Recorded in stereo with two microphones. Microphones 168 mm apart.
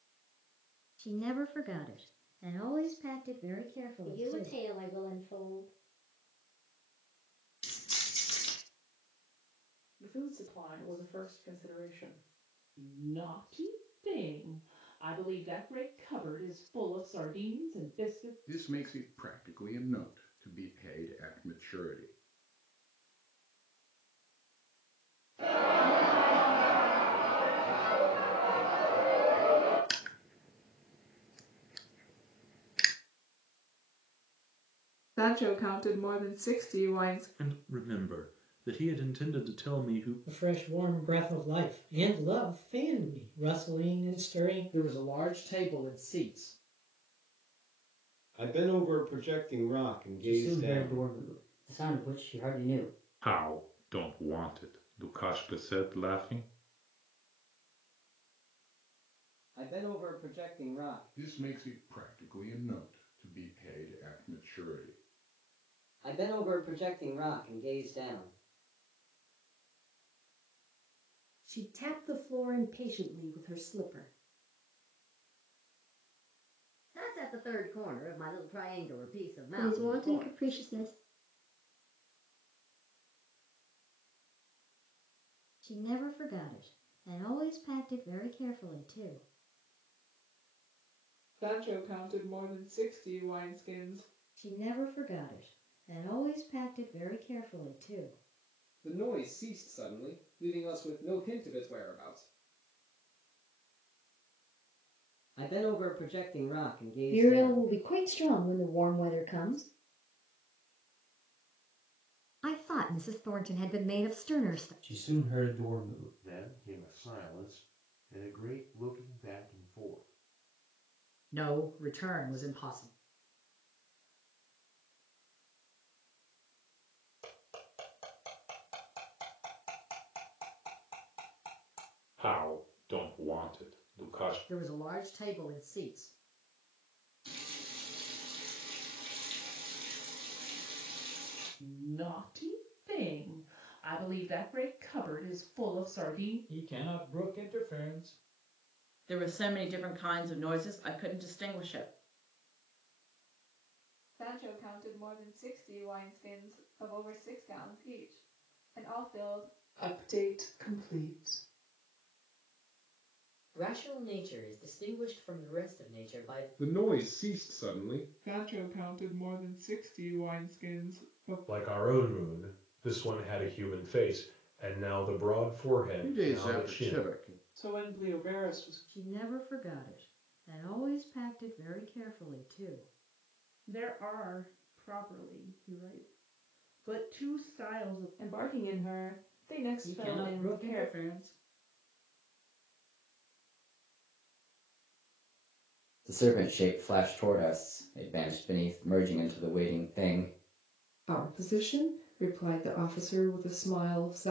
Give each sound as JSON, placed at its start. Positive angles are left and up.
{"t": 1.0, "sound": "a woman speaking", "side_deg": 10, "distance_m": 1.2}
{"t": 4.0, "sound": "a woman speaking", "side_deg": 55, "distance_m": 3.0}
{"t": 7.6, "sound": "keys jangling", "side_deg": 35, "distance_m": 1.1}
{"t": 10.0, "sound": "a woman speaking", "side_deg": 60, "distance_m": 5.0}
{"t": 12.8, "sound": "a woman speaking", "side_deg": -45, "distance_m": 2.0}
{"t": 18.5, "sound": "a man speaking", "side_deg": 15, "distance_m": 1.7}
{"t": 25.4, "sound": "laughter", "side_deg": -35, "distance_m": 2.5}
{"t": 29.9, "sound": "crushing", "side_deg": 0, "distance_m": 0.8}
{"t": 35.2, "sound": "a woman speaking", "side_deg": 20, "distance_m": 1.4}
{"t": 37.4, "sound": "a man speaking", "side_deg": -5, "distance_m": 1.3}
{"t": 40.3, "sound": "a man speaking", "side_deg": -40, "distance_m": 1.7}
{"t": 44.7, "sound": "a man speaking", "side_deg": 40, "distance_m": 1.7}
{"t": 48.4, "sound": "a man speaking", "side_deg": -40, "distance_m": 2.5}
{"t": 50.2, "sound": "a man speaking", "side_deg": 10, "distance_m": 3.5}
{"t": 53.2, "sound": "a man speaking", "side_deg": 0, "distance_m": 1.3}
{"t": 59.6, "sound": "a man speaking", "side_deg": -20, "distance_m": 3.5}
{"t": 61.2, "sound": "a man speaking", "side_deg": 15, "distance_m": 3.0}
{"t": 66.0, "sound": "a man speaking", "side_deg": -35, "distance_m": 3.5}
{"t": 71.5, "sound": "a woman speaking", "side_deg": -20, "distance_m": 2.0}
{"t": 77.0, "sound": "a woman speaking", "side_deg": 10, "distance_m": 1.3}
{"t": 79.6, "sound": "a woman speaking", "side_deg": -5, "distance_m": 1.2}
{"t": 85.6, "sound": "a woman speaking", "side_deg": 25, "distance_m": 1.5}
{"t": 91.4, "sound": "a woman speaking", "side_deg": -35, "distance_m": 3.5}
{"t": 94.4, "sound": "a woman speaking", "side_deg": 45, "distance_m": 2.0}
{"t": 98.8, "sound": "a man speaking", "side_deg": 10, "distance_m": 2.5}
{"t": 105.4, "sound": "a man speaking", "side_deg": 35, "distance_m": 1.4}
{"t": 107.1, "sound": "a woman speaking", "side_deg": 45, "distance_m": 2.0}
{"t": 112.4, "sound": "a woman speaking", "side_deg": 5, "distance_m": 1.1}
{"t": 114.8, "sound": "a man speaking", "side_deg": -40, "distance_m": 4.0}
{"t": 116.2, "sound": "a man speaking", "side_deg": 10, "distance_m": 5.0}
{"t": 121.3, "sound": "a man speaking", "side_deg": 15, "distance_m": 1.6}
{"t": 127.2, "sound": "cutlery clinking", "side_deg": 35, "distance_m": 4.5}
{"t": 132.2, "sound": "a man speaking", "side_deg": -40, "distance_m": 3.5}
{"t": 134.5, "sound": "a man speaking", "side_deg": 20, "distance_m": 1.4}
{"t": 137.2, "sound": "a running tap", "side_deg": -35, "distance_m": 3.0}
{"t": 141.6, "sound": "a woman speaking", "side_deg": -15, "distance_m": 2.5}
{"t": 146.5, "sound": "a man speaking", "side_deg": 5, "distance_m": 4.5}
{"t": 149.1, "sound": "a woman speaking", "side_deg": 0, "distance_m": 2.0}
{"t": 154.2, "sound": "a woman speaking", "side_deg": 20, "distance_m": 5.0}
{"t": 159.8, "sound": "a woman speaking", "side_deg": 60, "distance_m": 5.5}
{"t": 163.6, "sound": "a man speaking", "side_deg": 30, "distance_m": 4.5}
{"t": 166.6, "sound": "a man speaking", "side_deg": 15, "distance_m": 1.2}
{"t": 168.3, "sound": "a woman speaking", "side_deg": -60, "distance_m": 1.9}
{"t": 171.5, "sound": "a man speaking", "side_deg": 0, "distance_m": 4.5}
{"t": 176.0, "sound": "a man speaking", "side_deg": 0, "distance_m": 1.2}
{"t": 177.6, "sound": "a woman speaking", "side_deg": 60, "distance_m": 5.0}
{"t": 178.9, "sound": "a woman speaking", "side_deg": 10, "distance_m": 1.7}
{"t": 183.7, "sound": "a woman speaking", "side_deg": -10, "distance_m": 1.9}
{"t": 188.2, "sound": "a woman speaking", "side_deg": 15, "distance_m": 2.5}
{"t": 189.8, "sound": "a man speaking", "side_deg": 15, "distance_m": 2.0}
{"t": 196.1, "sound": "a man speaking", "side_deg": 15, "distance_m": 3.0}
{"t": 201.1, "sound": "a woman speaking", "side_deg": 40, "distance_m": 2.0}